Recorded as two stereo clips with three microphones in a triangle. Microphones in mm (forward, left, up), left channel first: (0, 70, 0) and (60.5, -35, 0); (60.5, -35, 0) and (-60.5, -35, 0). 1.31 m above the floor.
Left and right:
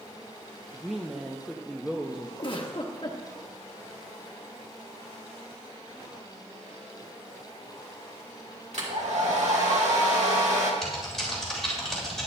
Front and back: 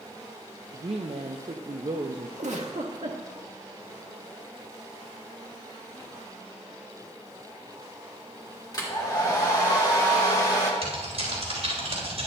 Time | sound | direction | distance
0.7 | a woman speaking | 145° right | 0.6 m
2.4 | a giggle | 165° left | 1.0 m
8.7 | a hair dryer | 55° right | 1.8 m
10.8 | typing on a keyboard | 155° right | 3.5 m